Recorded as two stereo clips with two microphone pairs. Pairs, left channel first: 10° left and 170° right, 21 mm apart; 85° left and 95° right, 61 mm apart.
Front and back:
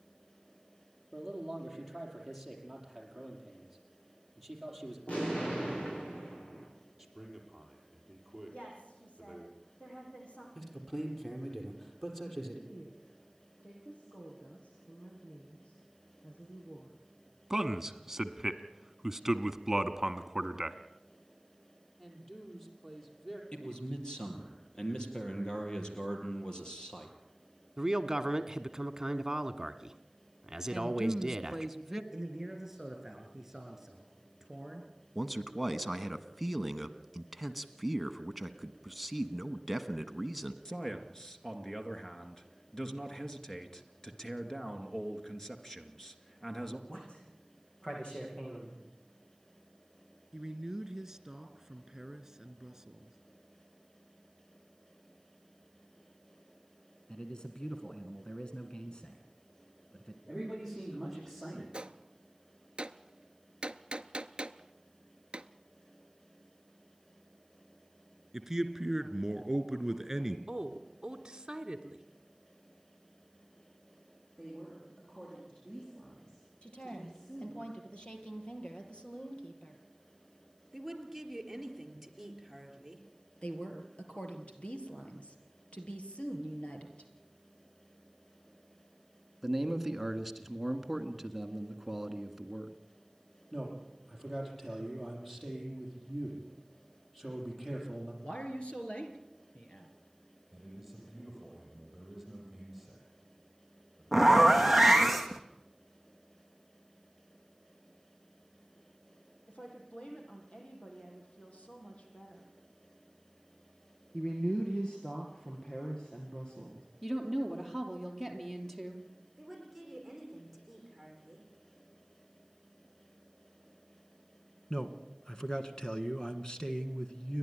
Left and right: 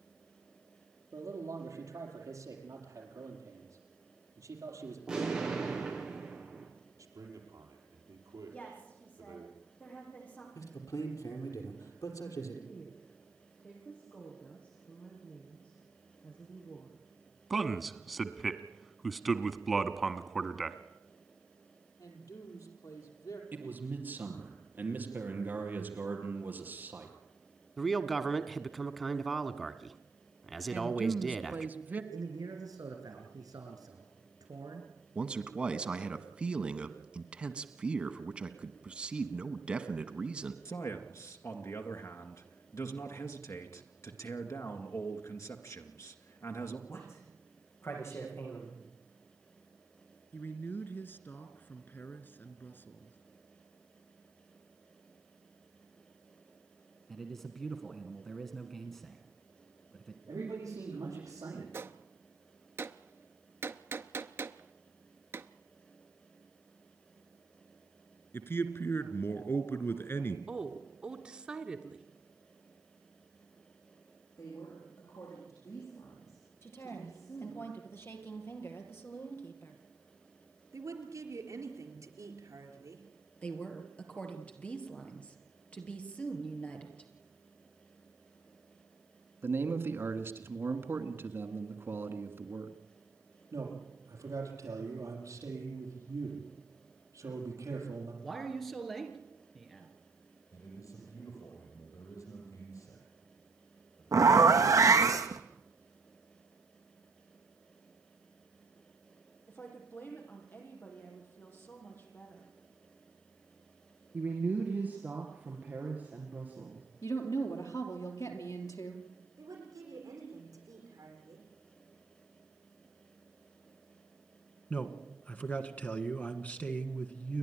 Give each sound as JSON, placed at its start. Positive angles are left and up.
{"t": 1.1, "sound": "a man speaking", "azimuth_deg": -70, "distance_m": 5.0}
{"t": 5.1, "sound": "an explosion", "azimuth_deg": -15, "distance_m": 7.5}
{"t": 7.0, "sound": "a man speaking", "azimuth_deg": -75, "distance_m": 4.5}
{"t": 8.5, "sound": "a woman speaking", "azimuth_deg": 20, "distance_m": 8.0}
{"t": 10.6, "sound": "a man speaking", "azimuth_deg": 85, "distance_m": 4.5}
{"t": 12.7, "sound": "a woman speaking", "azimuth_deg": 20, "distance_m": 6.0}
{"t": 17.5, "sound": "a man speaking", "azimuth_deg": 180, "distance_m": 1.0}
{"t": 22.0, "sound": "a woman speaking", "azimuth_deg": 80, "distance_m": 4.5}
{"t": 23.5, "sound": "a man speaking", "azimuth_deg": -40, "distance_m": 3.0}
{"t": 27.8, "sound": "a man speaking", "azimuth_deg": 175, "distance_m": 1.1}
{"t": 30.7, "sound": "a woman speaking", "azimuth_deg": -95, "distance_m": 1.3}
{"t": 32.1, "sound": "a man speaking", "azimuth_deg": -95, "distance_m": 7.0}
{"t": 35.1, "sound": "a man speaking", "azimuth_deg": -85, "distance_m": 1.1}
{"t": 40.6, "sound": "a man speaking", "azimuth_deg": 70, "distance_m": 2.0}
{"t": 46.9, "sound": "a man speaking", "azimuth_deg": 45, "distance_m": 8.0}
{"t": 50.3, "sound": "a man speaking", "azimuth_deg": 125, "distance_m": 2.0}
{"t": 57.1, "sound": "a man speaking", "azimuth_deg": 0, "distance_m": 1.4}
{"t": 60.3, "sound": "a man speaking", "azimuth_deg": -65, "distance_m": 9.0}
{"t": 61.7, "sound": "a gunshot", "azimuth_deg": -135, "distance_m": 0.6}
{"t": 68.3, "sound": "a man speaking", "azimuth_deg": 120, "distance_m": 2.5}
{"t": 70.5, "sound": "a woman speaking", "azimuth_deg": -140, "distance_m": 1.4}
{"t": 74.4, "sound": "a woman speaking", "azimuth_deg": 70, "distance_m": 8.0}
{"t": 76.6, "sound": "a woman speaking", "azimuth_deg": 40, "distance_m": 4.0}
{"t": 80.7, "sound": "a woman speaking", "azimuth_deg": -80, "distance_m": 3.5}
{"t": 83.4, "sound": "a woman speaking", "azimuth_deg": 20, "distance_m": 3.0}
{"t": 89.4, "sound": "a man speaking", "azimuth_deg": -85, "distance_m": 1.6}
{"t": 93.5, "sound": "a man speaking", "azimuth_deg": -65, "distance_m": 6.5}
{"t": 98.2, "sound": "a man speaking", "azimuth_deg": 0, "distance_m": 3.0}
{"t": 100.5, "sound": "a man speaking", "azimuth_deg": 90, "distance_m": 5.5}
{"t": 104.1, "sound": "a zipper", "azimuth_deg": -75, "distance_m": 1.7}
{"t": 109.5, "sound": "a woman speaking", "azimuth_deg": 30, "distance_m": 5.0}
{"t": 114.1, "sound": "a man speaking", "azimuth_deg": -35, "distance_m": 2.5}
{"t": 117.0, "sound": "a woman speaking", "azimuth_deg": 80, "distance_m": 3.0}
{"t": 119.4, "sound": "a woman speaking", "azimuth_deg": -75, "distance_m": 8.5}
{"t": 124.7, "sound": "a man speaking", "azimuth_deg": 35, "distance_m": 1.5}